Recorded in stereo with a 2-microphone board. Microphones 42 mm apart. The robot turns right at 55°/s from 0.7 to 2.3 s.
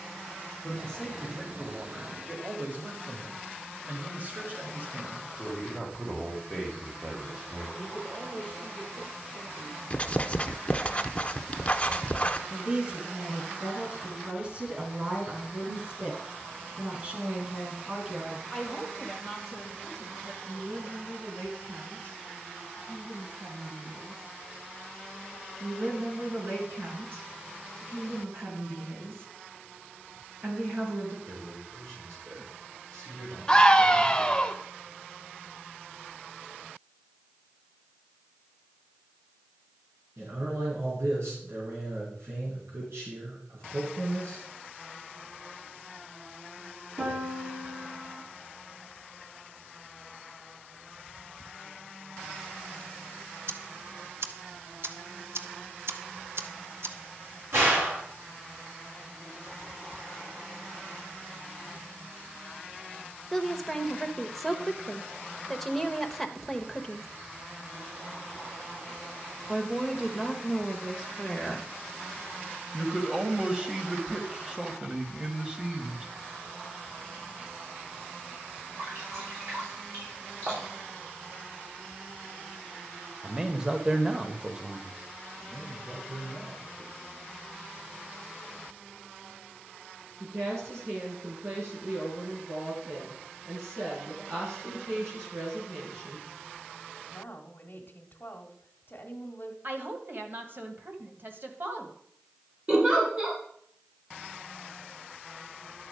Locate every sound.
0.6 s a man speaking: 145° left, 1.9 m; by 5.3 s 130° right, 1.9 m
5.4 s a man speaking: 20° right (ahead or behind), 1.8 m
7.8 s a man speaking: 55° right (ahead or behind), 7 m
9.9 s writing: 30° left (ahead or behind), 0.7 m
12.5 s a woman speaking: 30° right (ahead or behind), 3 m
18.5 s a woman speaking: 25° right (ahead or behind), 1.6 m
20.4 s a woman speaking: 70° right (ahead or behind), 3 m
25.6 s a woman speaking: 60° right (ahead or behind), 3.5 m
31.3 s a man speaking: 75° right (ahead or behind), 6 m
33.5 s a scream: 20° left (ahead or behind), 0.9 m
40.2 s a man speaking: 75° right (ahead or behind), 3.5 m
47.0 s a piano: 80° right, 6 m
53.5 s ticking: 70° right (ahead or behind), 0.8 m
57.5 s a gunshot: 70° right (ahead or behind), 4.5 m
63.3 s a woman speaking: 5° left (ahead or behind), 0.9 m
69.5 s a woman speaking: 15° right (ahead or behind), 1.4 m
72.7 s a man speaking: 20° right (ahead or behind), 1.4 m
78.8 s dripping: 55° right (ahead or behind), 5.5 m
83.2 s a man speaking: 20° right (ahead or behind), 0.8 m
85.4 s a man speaking: 40° right (ahead or behind), 7 m
90.2 s a woman speaking: 70° right (ahead or behind), 5.5 m
97.1 s a woman speaking: 50° left (ahead or behind), 1.4 m
99.6 s a woman speaking: 55° right (ahead or behind), 1.5 m
102.7 s a giggle: 35° right (ahead or behind), 3 m